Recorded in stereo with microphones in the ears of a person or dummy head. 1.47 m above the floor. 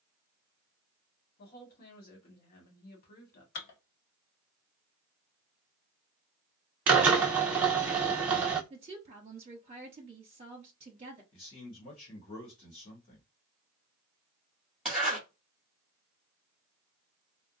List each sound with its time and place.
1.4 s a woman speaking: 50° left (ahead or behind), 1.3 m
3.5 s dishes clattering: 55° left (ahead or behind), 1.2 m
6.9 s a drill: 15° right (ahead or behind), 0.6 m
8.7 s a woman speaking: 35° right (ahead or behind), 0.9 m
11.3 s a man speaking: 35° left (ahead or behind), 1.5 m
14.8 s a zipper: centre (ahead or behind), 1.8 m